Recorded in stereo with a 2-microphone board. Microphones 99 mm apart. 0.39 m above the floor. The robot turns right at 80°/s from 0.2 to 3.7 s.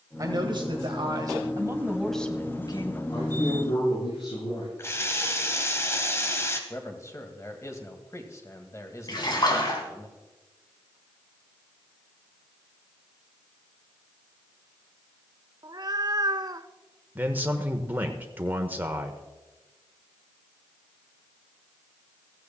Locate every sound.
0.2 s a man speaking: 135° right, 2.0 m; by 1.5 s 35° right, 2.0 m
1.6 s a woman speaking: 45° right, 2 m; by 3.0 s 70° left, 2 m
3.1 s a man speaking: 55° left, 7.5 m; by 4.7 s 105° left, 7.5 m
4.8 s a running tap: 25° left (ahead or behind), 1.6 m
6.7 s a man speaking: 30° left (ahead or behind), 2 m
9.1 s a splash: 45° left (ahead or behind), 3 m
15.6 s a cat meowing: 40° right (ahead or behind), 0.6 m
17.1 s a man speaking: 20° right (ahead or behind), 1.0 m